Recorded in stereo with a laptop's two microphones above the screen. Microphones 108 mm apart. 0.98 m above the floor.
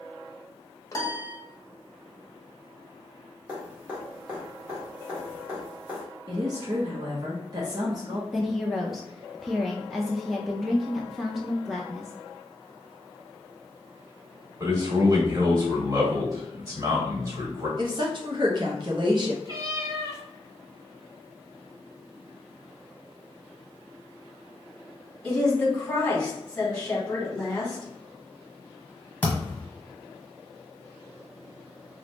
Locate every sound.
0.9 s a piano: 35° left (ahead or behind), 0.8 m
3.5 s dripping: 20° right (ahead or behind), 1.4 m
6.3 s a woman speaking: 40° right (ahead or behind), 0.7 m
8.3 s a woman speaking: centre (ahead or behind), 0.5 m
14.6 s a man speaking: 30° right (ahead or behind), 1.5 m
17.8 s a woman speaking: 45° right (ahead or behind), 0.7 m
19.4 s a cat meowing: 35° right (ahead or behind), 1.1 m
25.2 s a woman speaking: 10° left (ahead or behind), 1.5 m
29.2 s a thud: 15° left (ahead or behind), 1.1 m